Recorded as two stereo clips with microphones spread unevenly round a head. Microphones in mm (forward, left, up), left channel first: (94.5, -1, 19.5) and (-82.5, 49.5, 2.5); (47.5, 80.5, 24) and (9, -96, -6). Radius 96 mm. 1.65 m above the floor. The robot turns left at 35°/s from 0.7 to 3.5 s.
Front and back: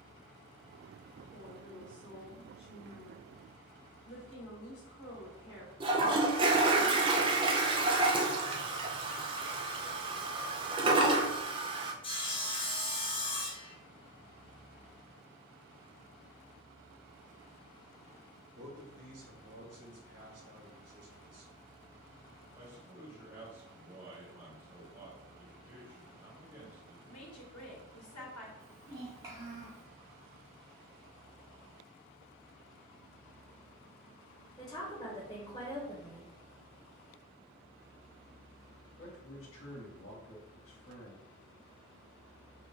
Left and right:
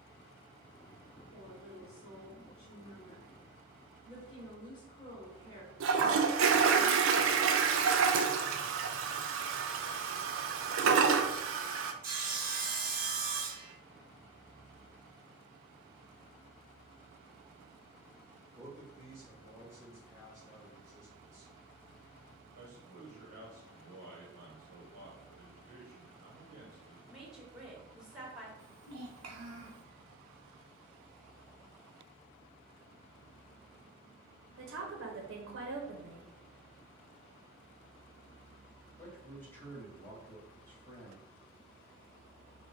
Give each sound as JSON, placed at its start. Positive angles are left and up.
{"t": 1.3, "sound": "a woman speaking", "azimuth_deg": 90, "distance_m": 1.9}
{"t": 5.8, "sound": "a toilet flushing", "azimuth_deg": -130, "distance_m": 0.5}
{"t": 12.0, "sound": "sawing", "azimuth_deg": -65, "distance_m": 1.1}
{"t": 18.5, "sound": "a man speaking", "azimuth_deg": 180, "distance_m": 2.5}
{"t": 22.5, "sound": "a man speaking", "azimuth_deg": -130, "distance_m": 1.6}
{"t": 27.1, "sound": "a woman speaking", "azimuth_deg": -15, "distance_m": 2.0}
{"t": 28.6, "sound": "a child speaking", "azimuth_deg": -120, "distance_m": 1.6}
{"t": 34.6, "sound": "a woman speaking", "azimuth_deg": -90, "distance_m": 1.1}
{"t": 39.0, "sound": "a man speaking", "azimuth_deg": 0, "distance_m": 2.0}